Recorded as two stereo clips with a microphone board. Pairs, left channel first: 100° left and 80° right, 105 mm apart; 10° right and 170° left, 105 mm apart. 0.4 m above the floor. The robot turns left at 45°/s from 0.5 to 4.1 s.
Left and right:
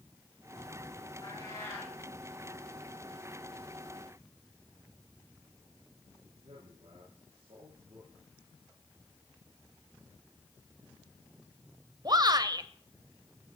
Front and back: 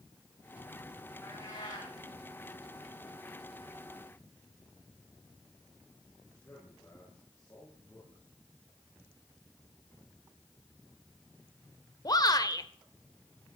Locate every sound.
1.2 s a cat meowing: 55° left, 9 m; by 1.9 s 25° left, 9 m
6.2 s a man speaking: 70° right, 8 m
12.1 s a shout: 50° right, 1.9 m